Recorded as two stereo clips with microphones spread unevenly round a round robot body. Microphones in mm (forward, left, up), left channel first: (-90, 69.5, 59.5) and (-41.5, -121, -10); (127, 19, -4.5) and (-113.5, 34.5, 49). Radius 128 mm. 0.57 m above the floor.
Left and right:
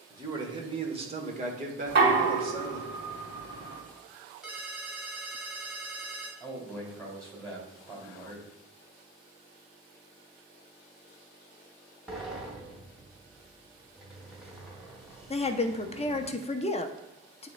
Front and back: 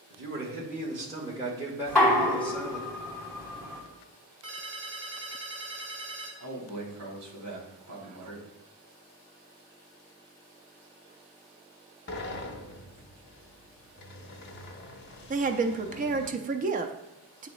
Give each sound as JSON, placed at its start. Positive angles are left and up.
{"t": 0.1, "sound": "a man speaking", "azimuth_deg": -135, "distance_m": 1.8}
{"t": 1.9, "sound": "knocking", "azimuth_deg": -90, "distance_m": 3.0}
{"t": 4.4, "sound": "a ringtone", "azimuth_deg": -160, "distance_m": 2.5}
{"t": 6.4, "sound": "a man speaking", "azimuth_deg": -160, "distance_m": 3.0}
{"t": 12.1, "sound": "a sliding door", "azimuth_deg": 0, "distance_m": 0.7}
{"t": 15.3, "sound": "a woman speaking", "azimuth_deg": 165, "distance_m": 0.6}